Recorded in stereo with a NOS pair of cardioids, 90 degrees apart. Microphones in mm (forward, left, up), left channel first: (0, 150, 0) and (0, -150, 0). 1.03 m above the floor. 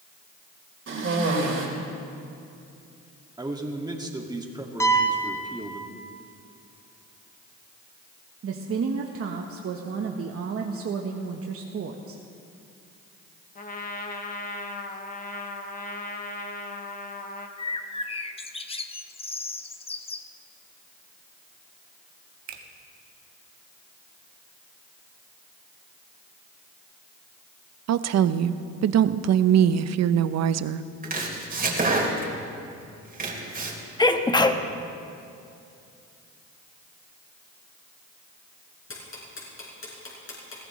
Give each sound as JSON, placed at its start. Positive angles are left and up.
{"t": 0.9, "sound": "a cough", "azimuth_deg": -50, "distance_m": 3.5}
{"t": 3.4, "sound": "a man speaking", "azimuth_deg": -15, "distance_m": 2.0}
{"t": 4.8, "sound": "a piano", "azimuth_deg": 10, "distance_m": 1.2}
{"t": 8.4, "sound": "a woman speaking", "azimuth_deg": -50, "distance_m": 1.0}
{"t": 13.6, "sound": "a trumpet", "azimuth_deg": 30, "distance_m": 1.3}
{"t": 17.6, "sound": "a bird", "azimuth_deg": 20, "distance_m": 0.8}
{"t": 22.5, "sound": "a finger snap", "azimuth_deg": -70, "distance_m": 1.4}
{"t": 27.9, "sound": "a woman speaking", "azimuth_deg": -60, "distance_m": 0.7}
{"t": 31.0, "sound": "chopping", "azimuth_deg": -30, "distance_m": 3.5}
{"t": 34.0, "sound": "a sneeze", "azimuth_deg": 15, "distance_m": 1.2}
{"t": 38.9, "sound": "ticking", "azimuth_deg": 45, "distance_m": 5.5}